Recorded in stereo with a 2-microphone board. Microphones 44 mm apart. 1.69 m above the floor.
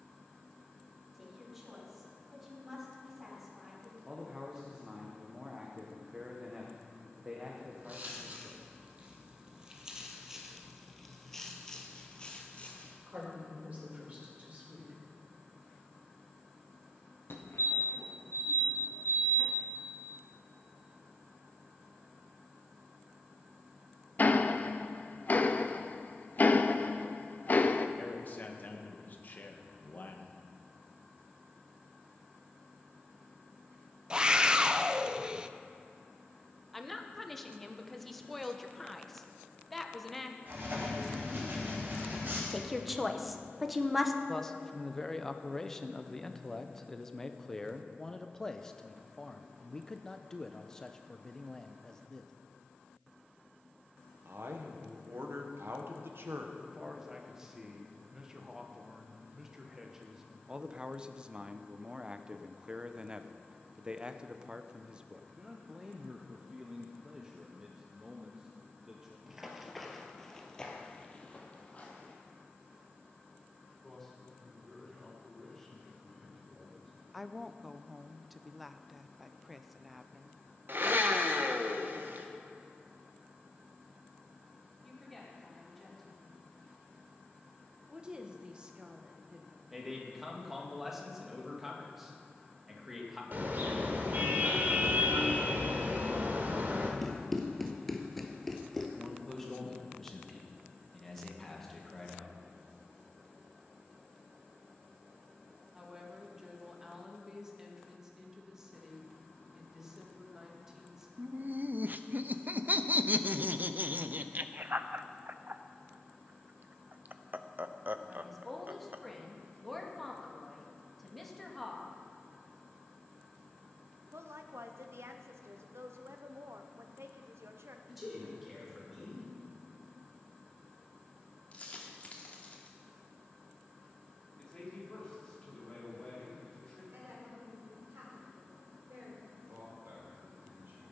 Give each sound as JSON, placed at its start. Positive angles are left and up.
{"t": 1.1, "sound": "a woman speaking", "side_deg": 0, "distance_m": 5.0}
{"t": 4.0, "sound": "a man speaking", "side_deg": -15, "distance_m": 1.4}
{"t": 7.7, "sound": "footsteps", "side_deg": -40, "distance_m": 3.5}
{"t": 13.1, "sound": "a woman speaking", "side_deg": -35, "distance_m": 5.0}
{"t": 17.3, "sound": "a fire alarm", "side_deg": 65, "distance_m": 1.6}
{"t": 24.2, "sound": "ticking", "side_deg": 45, "distance_m": 0.6}
{"t": 28.0, "sound": "a man speaking", "side_deg": 45, "distance_m": 1.5}
{"t": 34.1, "sound": "a scream", "side_deg": -20, "distance_m": 0.5}
{"t": 36.7, "sound": "a woman speaking", "side_deg": 5, "distance_m": 1.1}
{"t": 40.5, "sound": "writing", "side_deg": -50, "distance_m": 5.0}
{"t": 42.5, "sound": "a woman speaking", "side_deg": 0, "distance_m": 1.1}
{"t": 44.3, "sound": "a man speaking", "side_deg": 10, "distance_m": 0.9}
{"t": 48.0, "sound": "a man speaking", "side_deg": 15, "distance_m": 0.6}
{"t": 54.2, "sound": "a man speaking", "side_deg": -65, "distance_m": 1.4}
{"t": 56.6, "sound": "a man speaking", "side_deg": -15, "distance_m": 1.2}
{"t": 60.5, "sound": "a man speaking", "side_deg": -20, "distance_m": 0.7}
{"t": 65.4, "sound": "a man speaking", "side_deg": -15, "distance_m": 0.9}
{"t": 69.3, "sound": "running footsteps", "side_deg": -10, "distance_m": 1.8}
{"t": 73.8, "sound": "a man speaking", "side_deg": 5, "distance_m": 4.0}
{"t": 77.1, "sound": "a woman speaking", "side_deg": 0, "distance_m": 0.5}
{"t": 80.7, "sound": "a blender", "side_deg": -55, "distance_m": 1.2}
{"t": 84.8, "sound": "a woman speaking", "side_deg": 5, "distance_m": 4.0}
{"t": 87.9, "sound": "a woman speaking", "side_deg": -20, "distance_m": 1.3}
{"t": 89.7, "sound": "a man speaking", "side_deg": -5, "distance_m": 2.5}
{"t": 93.3, "sound": "a car horn", "side_deg": -50, "distance_m": 2.0}
{"t": 97.0, "sound": "running footsteps", "side_deg": 5, "distance_m": 2.0}
{"t": 99.0, "sound": "a man speaking", "side_deg": 10, "distance_m": 2.5}
{"t": 105.7, "sound": "a woman speaking", "side_deg": -15, "distance_m": 1.9}
{"t": 111.2, "sound": "laughter", "side_deg": -45, "distance_m": 0.7}
{"t": 118.1, "sound": "a woman speaking", "side_deg": 5, "distance_m": 2.0}
{"t": 124.1, "sound": "a woman speaking", "side_deg": -85, "distance_m": 1.0}
{"t": 127.9, "sound": "a man speaking", "side_deg": -5, "distance_m": 5.0}
{"t": 131.5, "sound": "a dropped coin", "side_deg": 35, "distance_m": 2.0}
{"t": 134.4, "sound": "a man speaking", "side_deg": 20, "distance_m": 5.5}
{"t": 136.9, "sound": "a woman speaking", "side_deg": -65, "distance_m": 4.5}
{"t": 139.3, "sound": "a man speaking", "side_deg": -70, "distance_m": 5.0}